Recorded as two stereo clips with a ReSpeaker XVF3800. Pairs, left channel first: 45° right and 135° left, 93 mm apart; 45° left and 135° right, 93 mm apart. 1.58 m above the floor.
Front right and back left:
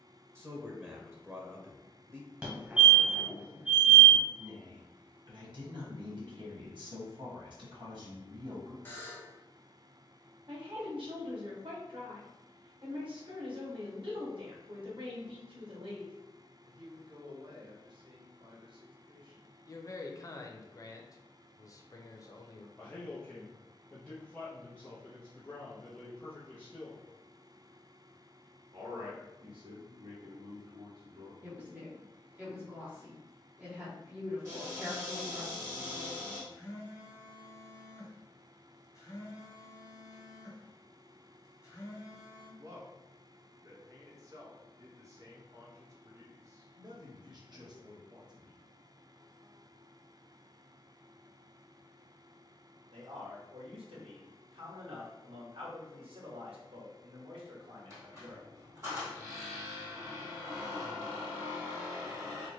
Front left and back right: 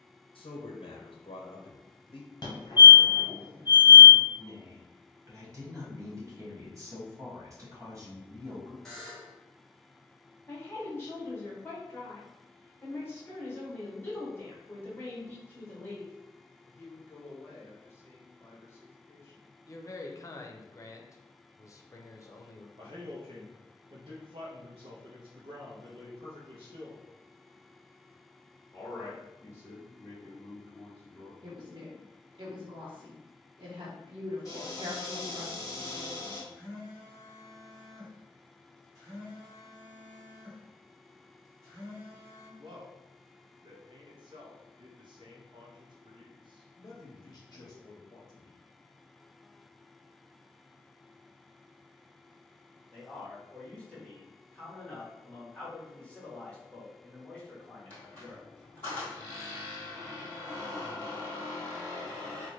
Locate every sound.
0.3 s a man speaking: 70° left, 0.6 m
2.4 s a fire alarm: 65° left, 0.9 m
4.4 s a woman speaking: 165° left, 1.3 m
8.8 s a buzzer: 30° right, 1.0 m
10.5 s a woman speaking: 110° left, 1.4 m
16.7 s a man speaking: 105° left, 1.0 m
19.7 s a man speaking: straight ahead, 0.6 m
22.8 s a man speaking: 120° right, 0.7 m
28.7 s a man speaking: 105° left, 1.2 m
31.4 s a woman speaking: 150° right, 0.9 m
34.5 s a cupboard door: 90° left, 1.5 m
36.5 s a phone buzzing: 95° right, 1.5 m
42.6 s a man speaking: 170° right, 0.9 m
46.8 s a man speaking: 95° left, 1.0 m
52.9 s a man speaking: 120° left, 1.4 m
57.9 s a squeak: 100° left, 1.9 m